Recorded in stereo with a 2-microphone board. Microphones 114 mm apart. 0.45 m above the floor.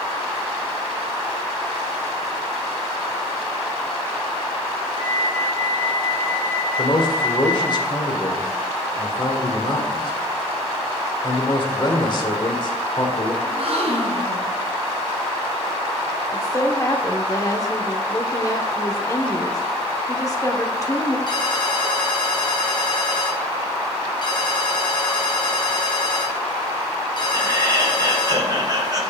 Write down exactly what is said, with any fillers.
The most ferocious carnivore are found in the mountains, and the most venomous serpents haunt the lake. It so happened that as he was looking after his enemies, he discovered two more.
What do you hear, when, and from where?
5.0 s a flute: 45° right (ahead or behind), 5 m
6.8 s a man speaking: 40° left (ahead or behind), 1.5 m
13.4 s a gasp: 60° right (ahead or behind), 2.5 m
16.3 s a woman speaking: 30° left (ahead or behind), 0.8 m
21.3 s a ringtone: 40° left (ahead or behind), 3 m
27.3 s laughter: 35° right (ahead or behind), 1.8 m